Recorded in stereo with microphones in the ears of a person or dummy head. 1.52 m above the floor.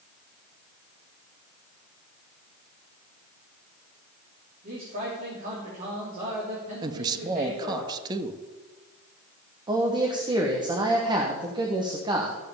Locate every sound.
4.6 s a man speaking: 45° right (ahead or behind), 4 m
6.8 s a man speaking: 25° right (ahead or behind), 1.1 m
9.7 s a man speaking: 25° right (ahead or behind), 1.4 m